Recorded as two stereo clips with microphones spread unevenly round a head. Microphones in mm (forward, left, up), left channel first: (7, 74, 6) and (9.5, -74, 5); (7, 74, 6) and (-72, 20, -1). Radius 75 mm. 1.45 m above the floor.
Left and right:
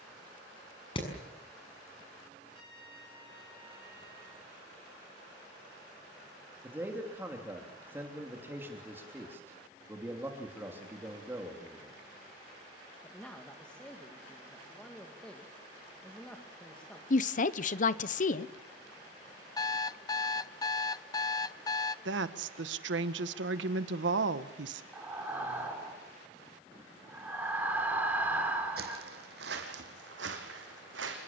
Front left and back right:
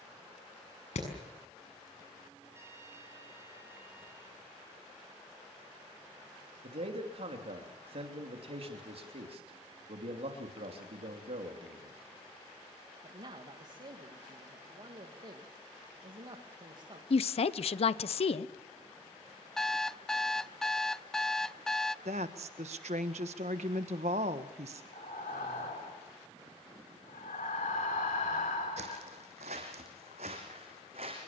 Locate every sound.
0.9 s hammering: 30° left, 6.5 m
2.5 s a trumpet: 150° left, 9.5 m
6.6 s a man speaking: 165° right, 2.5 m
13.0 s a man speaking: 175° left, 2 m
17.1 s a woman speaking: 55° left, 0.8 m
19.6 s an alarm clock: 100° left, 0.6 m
22.1 s a woman speaking: 105° right, 1.4 m
24.9 s breathing: 10° right, 4.5 m
28.8 s footsteps: 115° right, 3.5 m; by 31.2 s 90° right, 5 m